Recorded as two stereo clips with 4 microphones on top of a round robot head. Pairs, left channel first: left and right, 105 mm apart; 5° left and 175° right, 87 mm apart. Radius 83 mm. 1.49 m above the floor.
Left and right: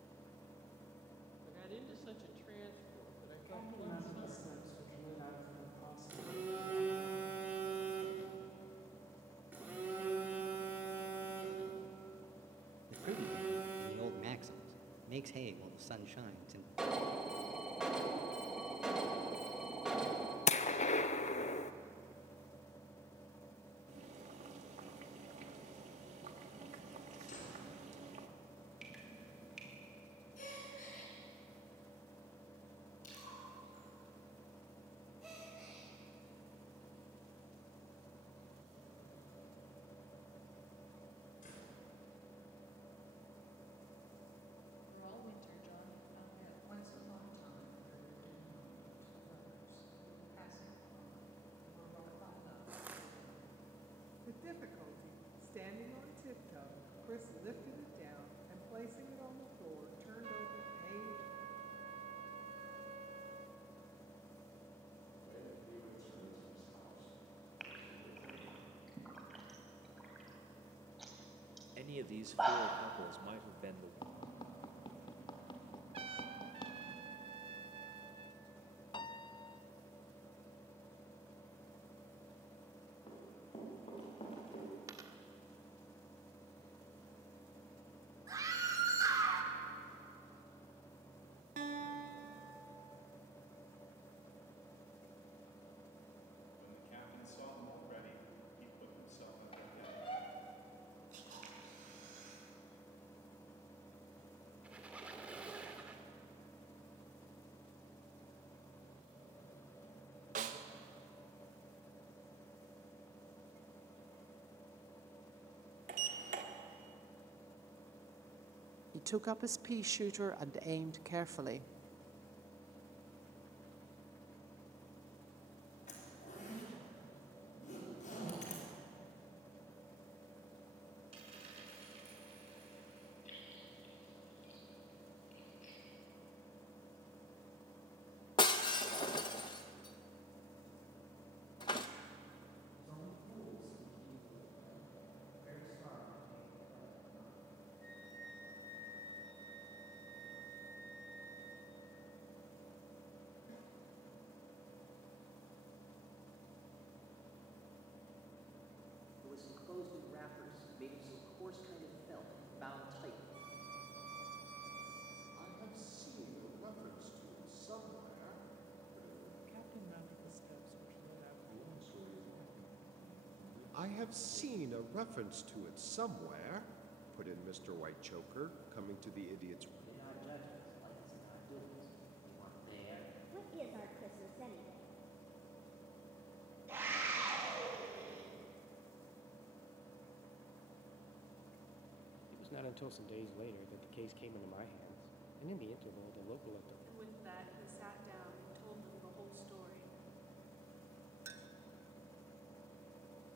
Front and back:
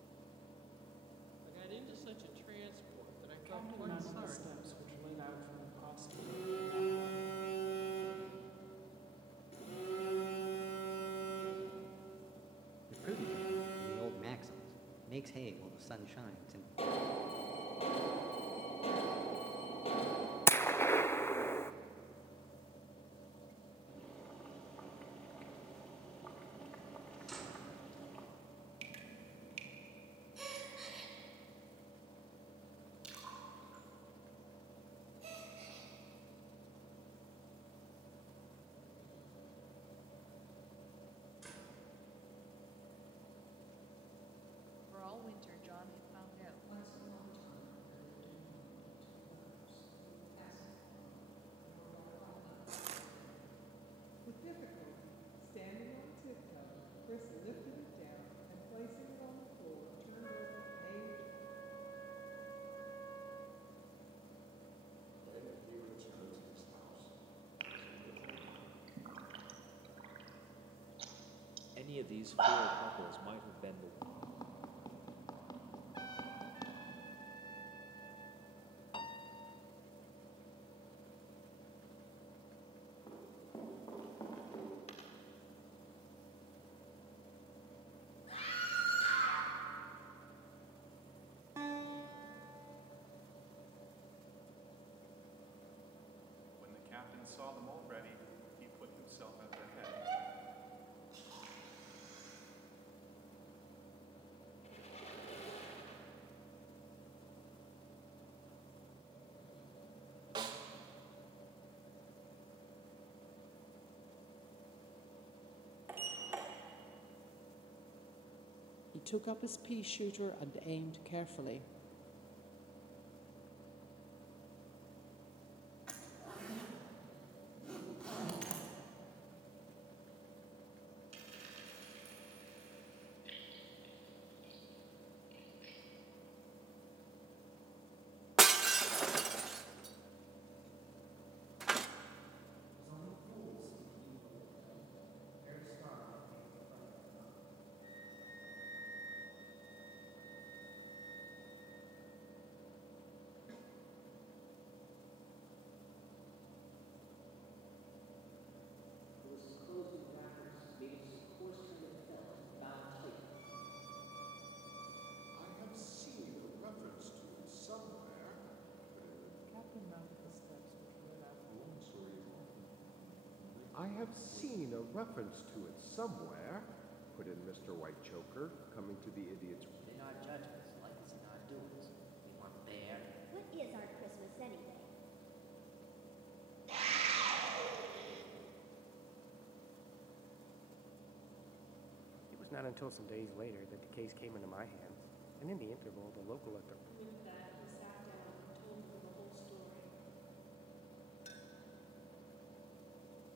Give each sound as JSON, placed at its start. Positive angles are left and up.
{"t": 1.4, "sound": "a woman speaking", "azimuth_deg": -165, "distance_m": 2.0}
{"t": 3.4, "sound": "a woman speaking", "azimuth_deg": 155, "distance_m": 4.5}
{"t": 6.1, "sound": "a phone buzzing", "azimuth_deg": -15, "distance_m": 4.5}
{"t": 12.9, "sound": "a man speaking", "azimuth_deg": -85, "distance_m": 0.9}
{"t": 16.8, "sound": "an alarm", "azimuth_deg": -5, "distance_m": 3.5}
{"t": 20.5, "sound": "a gunshot", "azimuth_deg": 70, "distance_m": 0.8}
{"t": 23.9, "sound": "boiling", "azimuth_deg": -75, "distance_m": 1.7}
{"t": 27.3, "sound": "a door slam", "azimuth_deg": 95, "distance_m": 4.5}
{"t": 28.8, "sound": "dripping", "azimuth_deg": -175, "distance_m": 2.5}
{"t": 30.4, "sound": "a gasp", "azimuth_deg": 100, "distance_m": 5.0}
{"t": 33.0, "sound": "a splash", "azimuth_deg": 105, "distance_m": 9.5}
{"t": 35.2, "sound": "a gasp", "azimuth_deg": -175, "distance_m": 7.0}
{"t": 41.4, "sound": "a door slam", "azimuth_deg": 95, "distance_m": 5.5}
{"t": 44.9, "sound": "a woman speaking", "azimuth_deg": 110, "distance_m": 2.5}
{"t": 46.7, "sound": "a woman speaking", "azimuth_deg": 20, "distance_m": 8.0}
{"t": 52.7, "sound": "crushing", "azimuth_deg": -170, "distance_m": 1.3}
{"t": 54.2, "sound": "a woman speaking", "azimuth_deg": -20, "distance_m": 1.8}
{"t": 60.2, "sound": "a trumpet", "azimuth_deg": -60, "distance_m": 1.2}
{"t": 65.2, "sound": "a man speaking", "azimuth_deg": 155, "distance_m": 9.5}
{"t": 67.6, "sound": "a gasp", "azimuth_deg": 180, "distance_m": 2.5}
{"t": 71.8, "sound": "a man speaking", "azimuth_deg": -125, "distance_m": 1.0}
{"t": 74.0, "sound": "tapping", "azimuth_deg": 50, "distance_m": 1.8}
{"t": 75.9, "sound": "a trumpet", "azimuth_deg": -55, "distance_m": 0.9}
{"t": 78.9, "sound": "a piano", "azimuth_deg": 40, "distance_m": 0.6}
{"t": 83.1, "sound": "running footsteps", "azimuth_deg": 45, "distance_m": 8.5}
{"t": 84.9, "sound": "a dropped coin", "azimuth_deg": -35, "distance_m": 1.4}
{"t": 88.3, "sound": "a scream", "azimuth_deg": -30, "distance_m": 4.5}
{"t": 91.6, "sound": "a guitar", "azimuth_deg": -100, "distance_m": 2.0}
{"t": 96.6, "sound": "a man speaking", "azimuth_deg": 115, "distance_m": 3.5}
{"t": 99.5, "sound": "a squeak", "azimuth_deg": 145, "distance_m": 3.0}
{"t": 101.1, "sound": "a camera shutter", "azimuth_deg": -110, "distance_m": 5.5}
{"t": 104.6, "sound": "a squeak", "azimuth_deg": -10, "distance_m": 3.0}
{"t": 110.3, "sound": "a snare drum", "azimuth_deg": -115, "distance_m": 1.4}
{"t": 115.9, "sound": "a sliding door", "azimuth_deg": -100, "distance_m": 1.7}
{"t": 118.9, "sound": "a woman speaking", "azimuth_deg": -25, "distance_m": 0.5}
{"t": 125.9, "sound": "a zipper", "azimuth_deg": 85, "distance_m": 5.0}
{"t": 131.1, "sound": "a dropped coin", "azimuth_deg": -140, "distance_m": 5.0}
{"t": 133.2, "sound": "keys jangling", "azimuth_deg": 80, "distance_m": 8.5}
{"t": 138.4, "sound": "breaking glass", "azimuth_deg": 105, "distance_m": 0.7}
{"t": 142.8, "sound": "a man speaking", "azimuth_deg": 165, "distance_m": 7.0}
{"t": 147.8, "sound": "a flute", "azimuth_deg": 10, "distance_m": 5.0}
{"t": 153.5, "sound": "a snare drum", "azimuth_deg": 90, "distance_m": 5.5}
{"t": 159.2, "sound": "a man speaking", "azimuth_deg": 0, "distance_m": 3.0}
{"t": 163.3, "sound": "a violin", "azimuth_deg": -45, "distance_m": 6.0}
{"t": 165.3, "sound": "a man speaking", "azimuth_deg": -150, "distance_m": 4.0}
{"t": 169.4, "sound": "a woman speaking", "azimuth_deg": -110, "distance_m": 1.6}
{"t": 171.5, "sound": "a man speaking", "azimuth_deg": -135, "distance_m": 1.6}
{"t": 173.7, "sound": "a man speaking", "azimuth_deg": -75, "distance_m": 0.8}
{"t": 179.8, "sound": "a man speaking", "azimuth_deg": 150, "distance_m": 4.0}
{"t": 183.3, "sound": "a woman speaking", "azimuth_deg": -170, "distance_m": 1.3}
{"t": 186.7, "sound": "a scream", "azimuth_deg": -165, "distance_m": 3.5}
{"t": 192.3, "sound": "a man speaking", "azimuth_deg": 65, "distance_m": 0.5}
{"t": 196.8, "sound": "a woman speaking", "azimuth_deg": -20, "distance_m": 4.5}
{"t": 201.2, "sound": "a clink", "azimuth_deg": -25, "distance_m": 1.3}